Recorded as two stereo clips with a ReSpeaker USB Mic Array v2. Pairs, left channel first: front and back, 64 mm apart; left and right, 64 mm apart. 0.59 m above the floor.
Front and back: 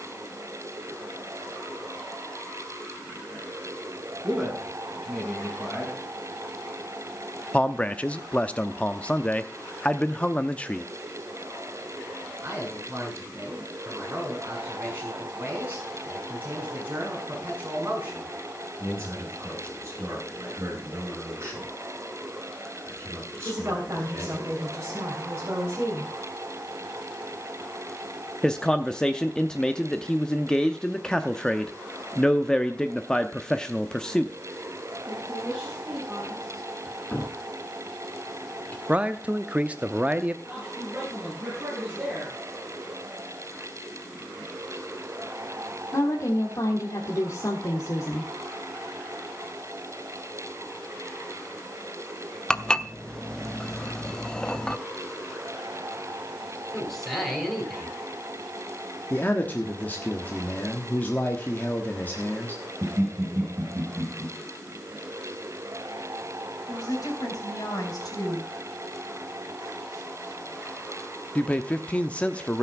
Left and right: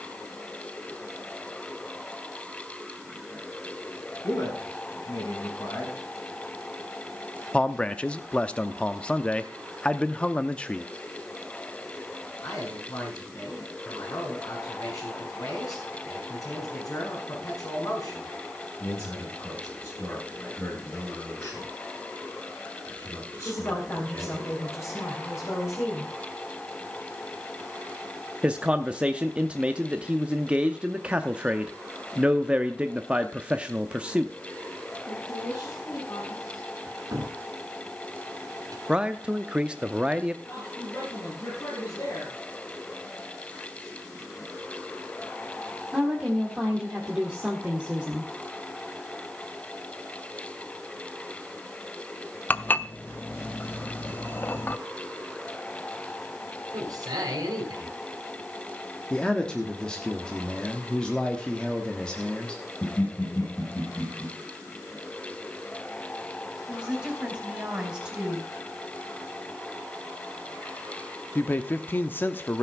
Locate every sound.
4.2 s a man speaking: 100° left, 5.5 m
7.5 s a man speaking: 40° left, 0.6 m
12.4 s a man speaking: 120° left, 5.5 m
18.8 s a man speaking: 130° left, 6 m
23.4 s a woman speaking: 135° left, 3.5 m
28.4 s a man speaking: 60° right, 0.7 m
35.1 s a woman speaking: 110° left, 7 m
36.9 s a cupboard door: 65° right, 2 m
38.9 s a man speaking: 145° right, 0.6 m
40.5 s a man speaking: 120° left, 10 m
45.9 s a woman speaking: 15° right, 1.7 m
52.5 s dishes clattering: 70° left, 0.5 m
56.7 s a man speaking: 90° right, 3.5 m
59.1 s a man speaking: 25° left, 1.4 m
62.8 s laughter: 140° left, 7 m
66.7 s a woman speaking: 10° right, 4.5 m
71.3 s a man speaking: 60° left, 0.8 m